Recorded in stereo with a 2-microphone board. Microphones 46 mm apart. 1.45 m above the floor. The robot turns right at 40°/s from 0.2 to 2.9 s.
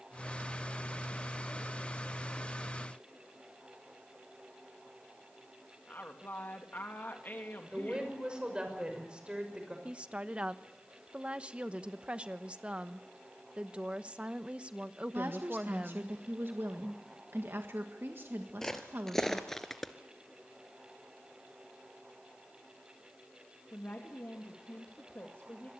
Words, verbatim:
I replied, I am. The wind whistled up it and stirred the ground. He started up. The latch yielded to the pressure of his thumb. The door silently swung open Lazarus before him. Answered that he was willing, and after a priest had blessed the fellowship, the ragged man returned to the place where he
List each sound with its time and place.
5.9 s a woman speaking: 45° left (ahead or behind), 2.5 m
7.7 s a woman speaking: 20° right (ahead or behind), 6 m
9.8 s a woman speaking: 25° right (ahead or behind), 1.0 m
15.1 s a woman speaking: 55° right (ahead or behind), 1.7 m
18.6 s footsteps: 10° left (ahead or behind), 2 m
23.7 s a woman speaking: 45° left (ahead or behind), 2 m